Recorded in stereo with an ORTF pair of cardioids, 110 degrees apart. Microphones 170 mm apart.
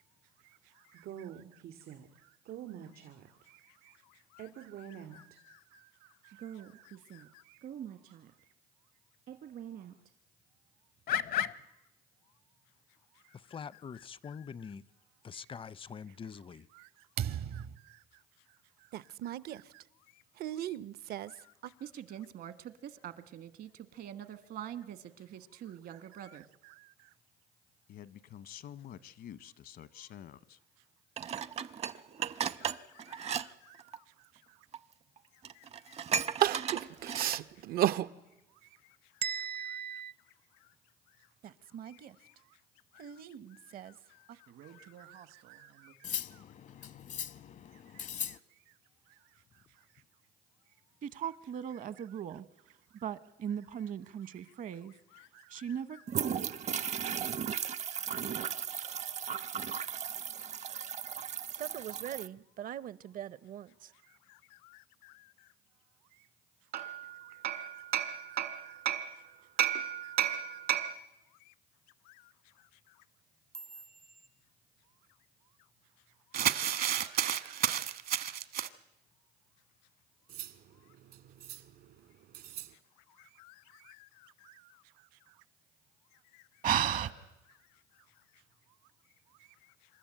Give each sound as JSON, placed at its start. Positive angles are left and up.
{"t": 0.9, "sound": "a woman speaking", "azimuth_deg": -70, "distance_m": 2.5}
{"t": 6.3, "sound": "a woman speaking", "azimuth_deg": -60, "distance_m": 1.5}
{"t": 11.1, "sound": "a bird", "azimuth_deg": 60, "distance_m": 0.7}
{"t": 13.3, "sound": "a man speaking", "azimuth_deg": 35, "distance_m": 0.6}
{"t": 17.2, "sound": "a thud", "azimuth_deg": -70, "distance_m": 1.2}
{"t": 18.9, "sound": "a woman speaking", "azimuth_deg": -70, "distance_m": 0.8}
{"t": 21.8, "sound": "a woman speaking", "azimuth_deg": -65, "distance_m": 1.5}
{"t": 27.9, "sound": "a man speaking", "azimuth_deg": 65, "distance_m": 0.9}
{"t": 31.2, "sound": "dishes clattering", "azimuth_deg": -40, "distance_m": 0.7}
{"t": 36.4, "sound": "crying", "azimuth_deg": -65, "distance_m": 0.6}
{"t": 39.2, "sound": "a bell", "azimuth_deg": -35, "distance_m": 0.7}
{"t": 41.4, "sound": "a woman speaking", "azimuth_deg": -65, "distance_m": 1.1}
{"t": 44.5, "sound": "a man speaking", "azimuth_deg": -70, "distance_m": 1.6}
{"t": 46.0, "sound": "cutlery clinking", "azimuth_deg": 50, "distance_m": 0.7}
{"t": 51.0, "sound": "a woman speaking", "azimuth_deg": -55, "distance_m": 1.0}
{"t": 56.1, "sound": "a toilet flushing", "azimuth_deg": -40, "distance_m": 0.7}
{"t": 61.5, "sound": "a woman speaking", "azimuth_deg": -55, "distance_m": 0.8}
{"t": 66.7, "sound": "hammering", "azimuth_deg": -70, "distance_m": 1.7}
{"t": 73.5, "sound": "a chime", "azimuth_deg": -60, "distance_m": 1.2}
{"t": 76.3, "sound": "crumpling", "azimuth_deg": -60, "distance_m": 1.2}
{"t": 80.3, "sound": "cutlery clinking", "azimuth_deg": -70, "distance_m": 1.8}
{"t": 86.6, "sound": "breathing", "azimuth_deg": -50, "distance_m": 0.9}